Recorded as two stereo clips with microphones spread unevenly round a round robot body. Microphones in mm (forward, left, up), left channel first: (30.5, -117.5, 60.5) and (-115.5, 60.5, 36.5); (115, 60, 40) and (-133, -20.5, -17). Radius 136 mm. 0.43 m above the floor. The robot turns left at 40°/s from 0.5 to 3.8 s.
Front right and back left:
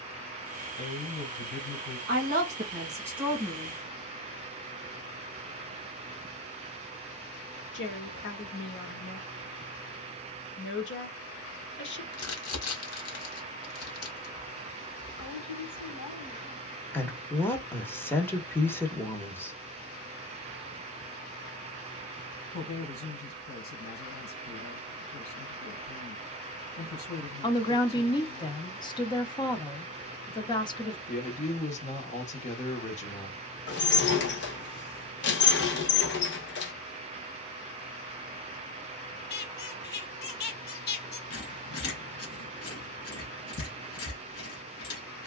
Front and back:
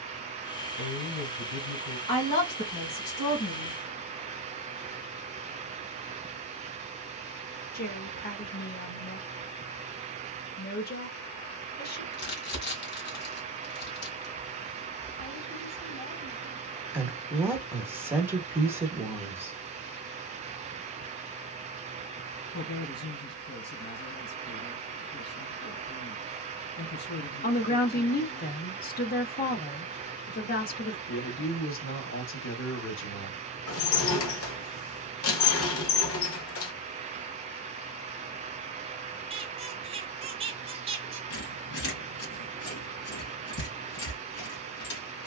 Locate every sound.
0.8 s a man speaking: 15° left, 1.5 m; by 2.0 s 30° right, 1.5 m
2.1 s a woman speaking: 90° left, 2.0 m; by 3.8 s 25° left, 2.0 m
7.7 s a woman speaking: 35° right, 1.4 m
12.1 s crumpling: 35° right, 1.4 m
16.9 s a woman speaking: 130° right, 1.0 m
22.5 s a woman speaking: 40° right, 2 m
27.4 s a woman speaking: 5° left, 0.7 m
31.1 s a man speaking: 5° right, 1.0 m
33.7 s dishes clattering: 20° right, 0.9 m
39.3 s a squeak: 90° right, 1.2 m
41.3 s a squeak: 15° right, 1.4 m